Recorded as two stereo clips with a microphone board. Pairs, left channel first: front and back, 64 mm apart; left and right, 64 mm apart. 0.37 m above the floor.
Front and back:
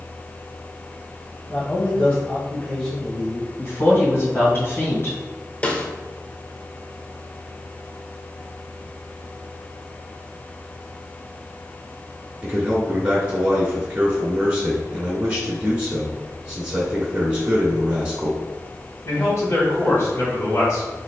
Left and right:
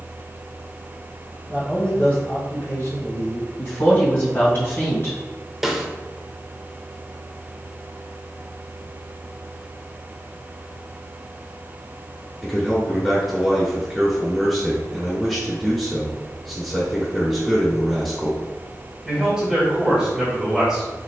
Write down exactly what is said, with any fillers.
Not only does occupation believe he thought he was about to faint, it could help him back to life with careful nursing, and I wish to do so, since I think there is good in the rascal. It held to their course, nevertheless.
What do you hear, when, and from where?
1.5 s a man speaking: 25° left, 1.3 m; by 3.5 s 100° left, 2.0 m
3.6 s a woman speaking: 45° left, 2.0 m
5.6 s a snare drum: 15° right, 0.5 m
12.4 s a man speaking: 170° left, 1.0 m
19.1 s a man speaking: 10° right, 1.9 m